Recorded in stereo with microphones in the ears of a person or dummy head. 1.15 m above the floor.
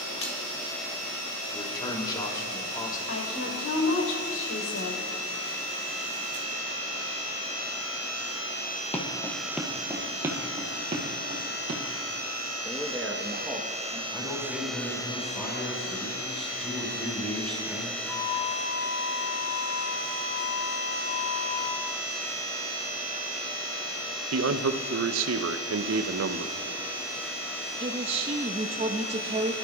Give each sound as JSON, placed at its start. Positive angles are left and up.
{"t": 0.2, "sound": "a splash", "side_deg": 25, "distance_m": 1.5}
{"t": 1.5, "sound": "a man speaking", "side_deg": 35, "distance_m": 3.0}
{"t": 3.1, "sound": "a woman speaking", "side_deg": 85, "distance_m": 4.0}
{"t": 8.9, "sound": "footsteps", "side_deg": 25, "distance_m": 2.5}
{"t": 12.7, "sound": "a man speaking", "side_deg": 5, "distance_m": 1.0}
{"t": 14.1, "sound": "a man speaking", "side_deg": 15, "distance_m": 5.5}
{"t": 18.1, "sound": "a flute", "side_deg": -15, "distance_m": 6.0}
{"t": 24.3, "sound": "a man speaking", "side_deg": -80, "distance_m": 0.7}
{"t": 27.8, "sound": "a man speaking", "side_deg": -30, "distance_m": 0.5}